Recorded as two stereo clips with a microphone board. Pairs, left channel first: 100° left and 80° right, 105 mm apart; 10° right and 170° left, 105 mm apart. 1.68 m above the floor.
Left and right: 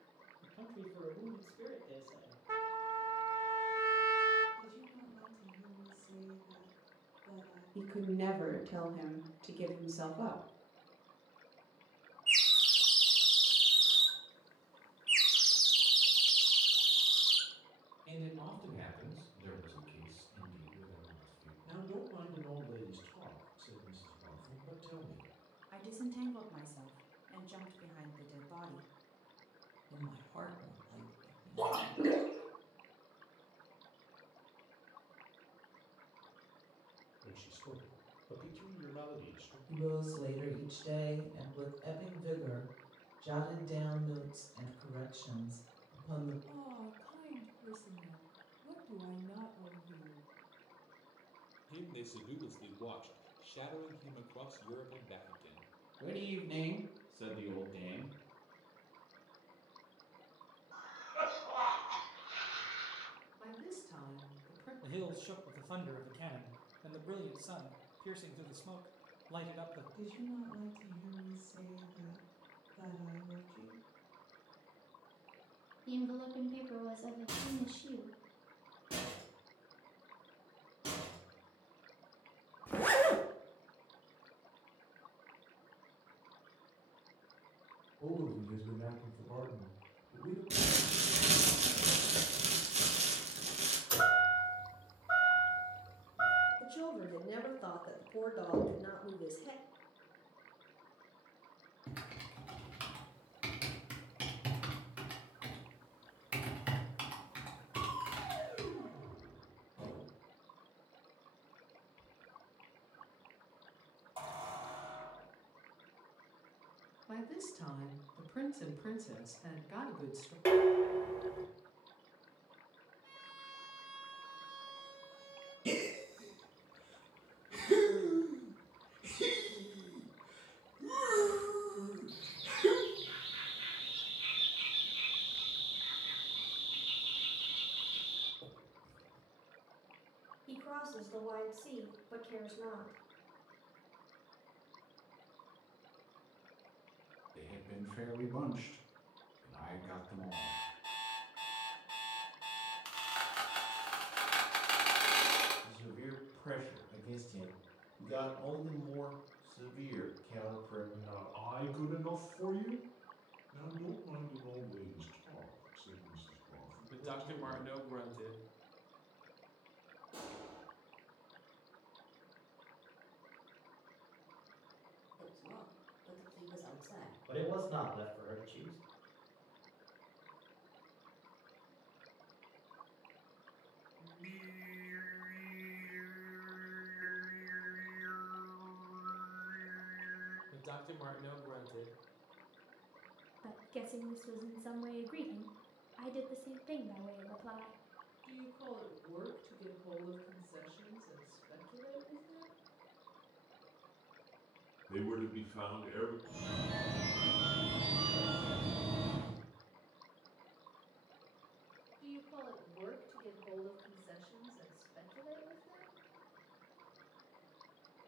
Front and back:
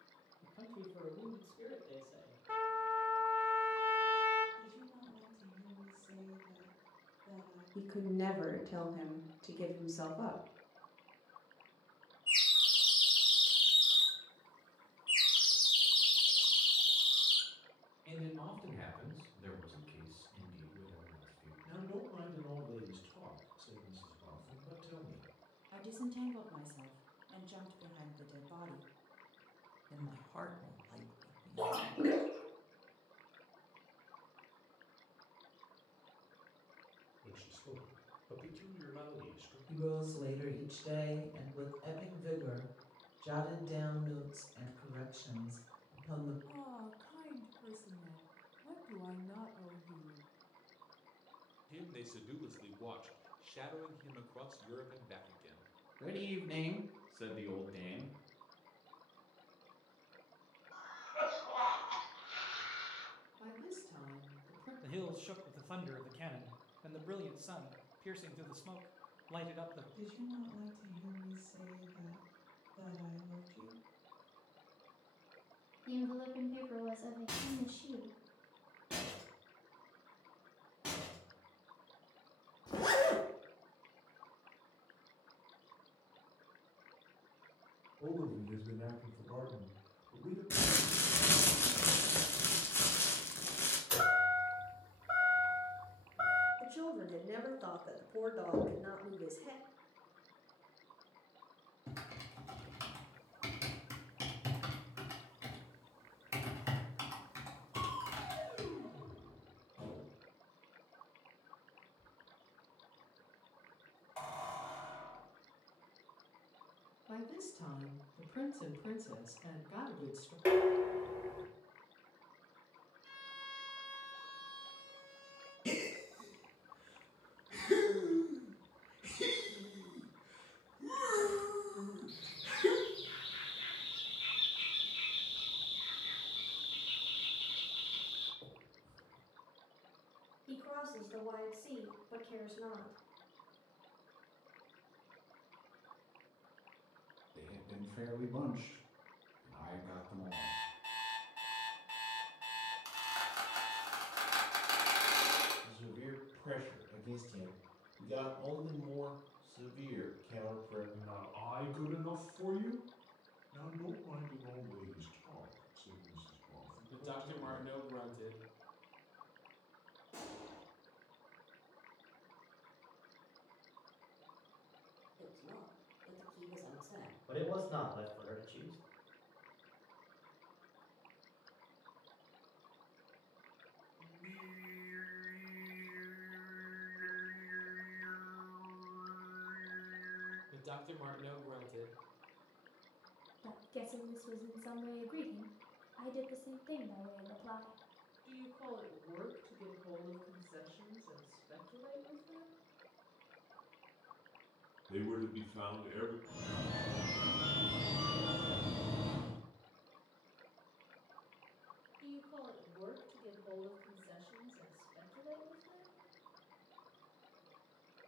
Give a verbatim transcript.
Country for a wounded spirit, they say. Did you not want to hear me say that, that uh, he could never tell him to give himself up? And it often happens, there was a case indeed with our nephew. Now don't mind an old lady's talk, said Missus Barfoot, but tell me. I disentangled myself and jumped behind the dead body. Then my heart won't light with me. When she spoke, a peculiar melody struck. He rose later each day and with ebbing vigor jotted down notes and corrections upon the... Ah, kind Percinet, what do I not owe you? Him they sedulously watched, shadowing him across Europe and back again. Good evening, said the old dame. By this time, the, the hills shook with the thunder of the cannon, and the brilliant sun, piercing through the smoke, lighted up the... Did you not like to hear me say that, that I loved you? The enveloping paper was of a greenish hue. Ogilvy has been acting for Barton, but we don't... The children had never thought that the poor dog could not move his head. By this time, the prince and princess had got a good start. He crosses the wide sea, but cares not. They had been fairly bunched, and I got them all. Severe pressure against him got only more severe counter-pressure. Not I good enough for you? Now don't mind an old lady's talk, said Missus Crawford. But Doctor Martineau grunted. It was locked, but the key was outside. But it was not left for her to choose. But Doctor Martineau grunted. But guessing this was in some way a greeting, I did the same thing by way of reply. Do you call it work to get hold of concessions and speculate with them? They were to be found every... Do you call it work to get hold of concessions and speculate with them?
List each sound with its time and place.
0.4 s a man speaking: 65° right, 0.7 m; by 2.4 s 45° right, 1.6 m
2.5 s a trumpet: 130° right, 0.5 m
4.6 s a woman speaking: 110° right, 1.5 m
7.8 s a woman speaking: 70° right, 0.9 m
12.3 s a bird: 15° left, 0.5 m
18.1 s a man speaking: 90° right, 1.4 m
21.6 s a man speaking: 115° right, 1.8 m
25.7 s a woman speaking: 150° right, 0.7 m
29.9 s a woman speaking: 100° right, 0.7 m
31.6 s a splash: 135° right, 2 m
37.2 s a man speaking: 55° left, 0.8 m
39.7 s a woman speaking: 125° right, 2 m
46.5 s a woman speaking: 85° right, 0.6 m
51.7 s a man speaking: 85° left, 0.5 m
56.0 s a man speaking: 105° right, 0.7 m
60.7 s a cough: 45° right, 1.8 m
63.4 s a woman speaking: 170° right, 1.3 m
64.8 s a man speaking: 115° right, 0.5 m
69.9 s a woman speaking: 150° right, 1.7 m
75.9 s a woman speaking: 120° right, 1.1 m
77.3 s a rattle: 110° right, 1.5 m
82.7 s a zipper: 25° left, 0.5 m
88.0 s a man speaking: 125° right, 2 m
90.5 s crumpling: 85° right, 0.5 m
93.9 s a chime: 115° right, 2 m
96.6 s a woman speaking: 115° left, 0.7 m
98.5 s knocking: 20° right, 0.9 m
101.9 s typing on a keyboard: 145° right, 0.8 m
107.7 s crushing: 140° right, 1.6 m
112.0 s a squeak: 90° right, 1.6 m
117.1 s a woman speaking: 10° left, 0.9 m
120.5 s dishes clattering: 130° left, 0.9 m
123.0 s a violin: 130° right, 1.7 m
125.7 s a gasp: 95° right, 1.1 m
132.1 s a bird: 45° right, 0.9 m
138.4 s a finger snap: 145° right, 0.9 m
140.5 s a woman speaking: 10° left, 0.9 m
147.3 s a man speaking: 170° right, 0.8 m
150.3 s an alarm clock: 120° right, 2 m
152.8 s a squeak: 175° left, 0.8 m
155.6 s a man speaking: 165° left, 1.0 m
160.9 s a man speaking: 140° right, 1.9 m
163.5 s a man speaking: 80° right, 1.2 m
166.9 s a man speaking: 20° left, 0.9 m
170.1 s a gunshot: 75° right, 1.3 m
175.2 s a woman speaking: straight behind, 1.5 m
177.3 s a man speaking: 65° right, 1.6 m
184.0 s singing: 10° left, 0.6 m
190.5 s a man speaking: 150° left, 0.6 m
193.4 s a woman speaking: 5° right, 0.7 m
198.2 s a woman speaking: 115° right, 1.1 m
204.9 s a man speaking: straight behind, 1.8 m
206.2 s a phone ringing: 70° right, 1.4 m
212.0 s a woman speaking: 160° right, 0.9 m